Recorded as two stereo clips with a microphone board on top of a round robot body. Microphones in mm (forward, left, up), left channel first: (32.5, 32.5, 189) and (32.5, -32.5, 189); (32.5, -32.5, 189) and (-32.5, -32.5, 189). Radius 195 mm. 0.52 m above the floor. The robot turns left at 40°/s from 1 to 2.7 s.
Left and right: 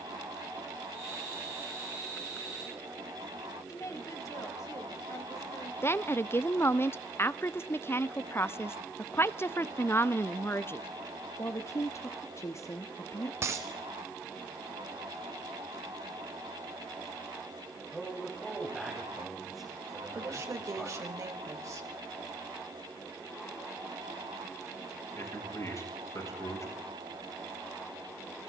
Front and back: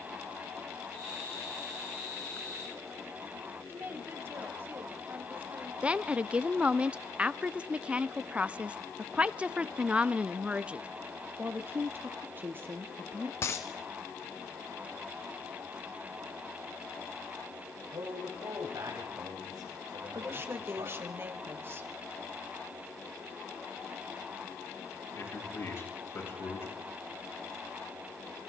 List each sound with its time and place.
3.7 s a woman speaking: 125° left, 4 m
5.8 s a woman speaking: 115° left, 1.0 m
11.4 s a woman speaking: 125° left, 1.2 m
13.4 s a dropped coin: 45° right, 0.6 m
17.9 s a man speaking: straight behind, 4.5 m
20.1 s a woman speaking: 130° right, 3.5 m
25.1 s a man speaking: 50° left, 9 m